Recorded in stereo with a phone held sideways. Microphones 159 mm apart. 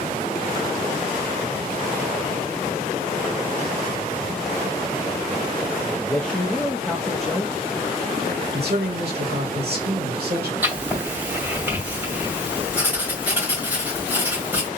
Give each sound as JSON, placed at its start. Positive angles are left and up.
{"t": 5.9, "sound": "a man speaking", "side_deg": 5, "distance_m": 0.5}
{"t": 8.5, "sound": "a man speaking", "side_deg": -80, "distance_m": 1.6}
{"t": 10.6, "sound": "writing", "side_deg": -10, "distance_m": 2.5}